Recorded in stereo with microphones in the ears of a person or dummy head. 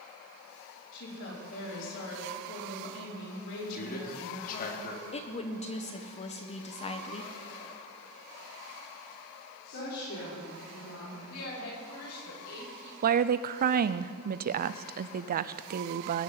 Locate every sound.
0.9 s a woman speaking: 75° left (ahead or behind), 5 m
3.7 s a man speaking: 55° left (ahead or behind), 2.5 m
5.1 s a woman speaking: 30° left (ahead or behind), 1.2 m
9.7 s a woman speaking: 85° left, 6 m
11.3 s a woman speaking: 85° left, 6.5 m
13.0 s a woman speaking: 50° right (ahead or behind), 0.5 m